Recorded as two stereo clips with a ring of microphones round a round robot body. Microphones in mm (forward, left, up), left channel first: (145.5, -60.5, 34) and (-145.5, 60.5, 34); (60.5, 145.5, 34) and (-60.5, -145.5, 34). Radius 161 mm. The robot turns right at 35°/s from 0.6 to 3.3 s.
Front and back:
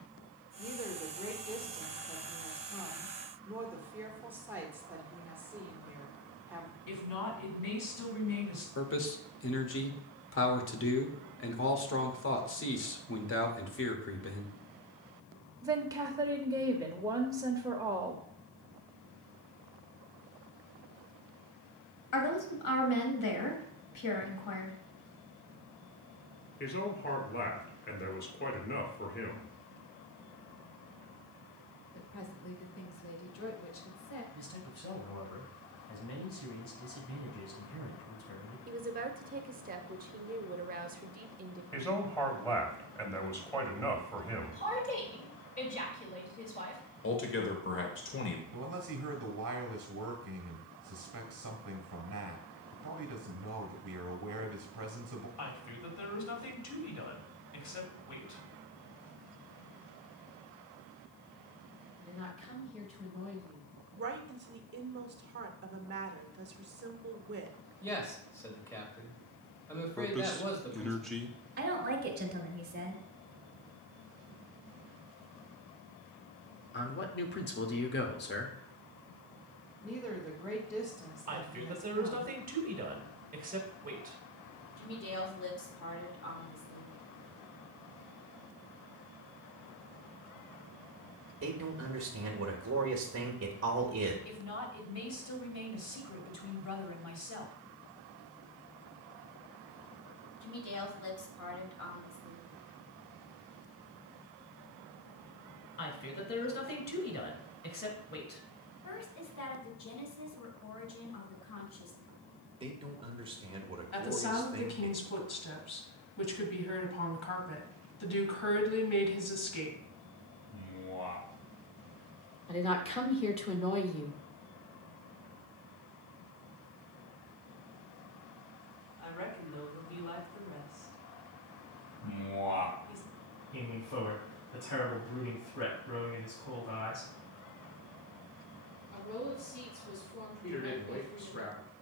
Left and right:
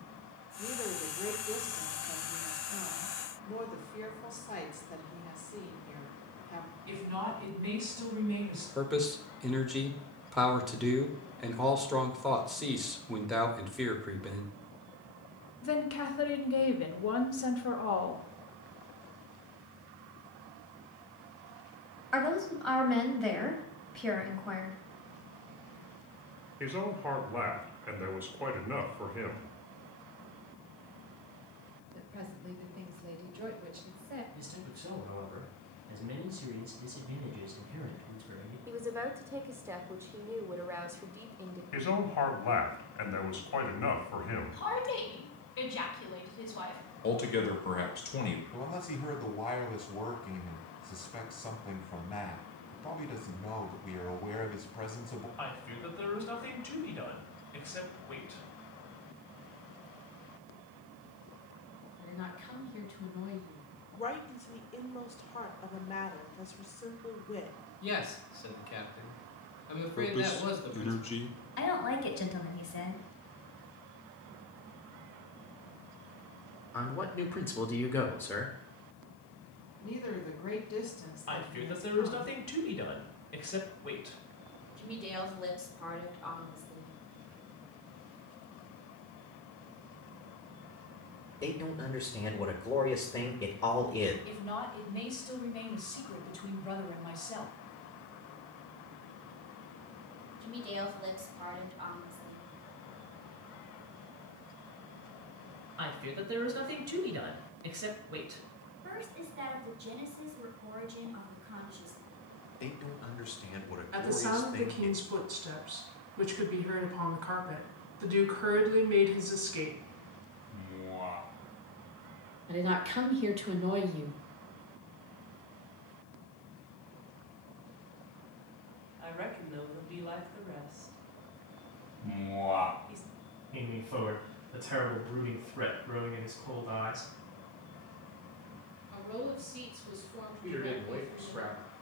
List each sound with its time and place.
0.6 s a woman speaking: 10° right, 1.3 m; by 6.8 s 85° left, 1.3 m
6.9 s a woman speaking: 35° right, 4 m
8.8 s a man speaking: 25° right, 1.1 m
15.6 s a woman speaking: 80° left, 1.1 m
22.1 s a woman speaking: 20° right, 2 m
26.6 s a man speaking: 35° right, 1.3 m
31.9 s a woman speaking: 55° right, 1.4 m
34.3 s a man speaking: 60° right, 2.5 m
38.7 s a woman speaking: 175° left, 0.8 m
41.7 s a man speaking: 60° left, 2 m
44.5 s a woman speaking: 35° left, 2 m
47.0 s a man speaking: 15° left, 1.2 m
48.5 s a man speaking: 130° left, 1.5 m
55.4 s a woman speaking: 15° right, 2.5 m
62.0 s a woman speaking: 70° left, 1.6 m
64.0 s a woman speaking: 125° left, 1.0 m
67.8 s a man speaking: 60° left, 1.7 m
70.0 s a man speaking: 65° left, 0.8 m
71.6 s a woman speaking: 105° left, 1.5 m
76.7 s a man speaking: 10° right, 0.9 m
79.8 s a woman speaking: 55° left, 1.6 m
81.3 s a woman speaking: 110° left, 1.7 m
84.8 s a woman speaking: 25° right, 1.7 m
91.4 s a man speaking: 140° left, 1.0 m
94.2 s a woman speaking: 10° right, 2.5 m
100.4 s a woman speaking: 40° right, 2.5 m
105.8 s a woman speaking: 75° right, 2 m
108.8 s a woman speaking: 60° right, 2.5 m
112.6 s a man speaking: 90° left, 1.2 m
113.9 s a woman speaking: 70° right, 2 m
120.5 s a man speaking: 40° right, 3 m
122.5 s a woman speaking: 70° right, 1.1 m
129.0 s a woman speaking: 50° right, 2.5 m
132.0 s a man speaking: 20° right, 2.5 m
133.5 s a man speaking: 50° right, 3 m
138.9 s a woman speaking: 75° right, 2 m
140.4 s a man speaking: 35° right, 1.3 m